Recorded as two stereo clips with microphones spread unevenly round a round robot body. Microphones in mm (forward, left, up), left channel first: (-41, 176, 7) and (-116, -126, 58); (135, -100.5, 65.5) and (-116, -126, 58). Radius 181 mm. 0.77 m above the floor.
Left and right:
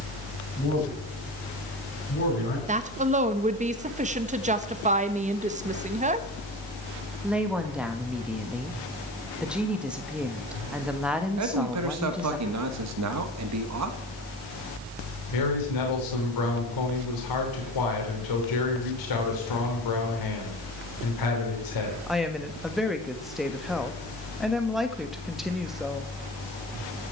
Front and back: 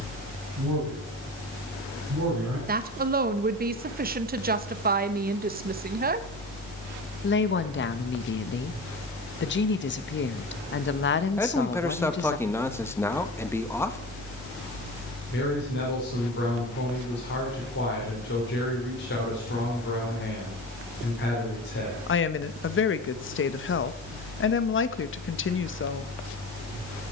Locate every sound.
0.6 s a man speaking: 145° left, 6.5 m; by 2.6 s 135° left, 6 m
2.7 s a woman speaking: 170° right, 1.1 m
7.2 s a woman speaking: 5° right, 1.1 m
11.4 s a man speaking: 75° right, 1.4 m
15.3 s a man speaking: 60° left, 3 m
22.1 s a woman speaking: 5° right, 0.9 m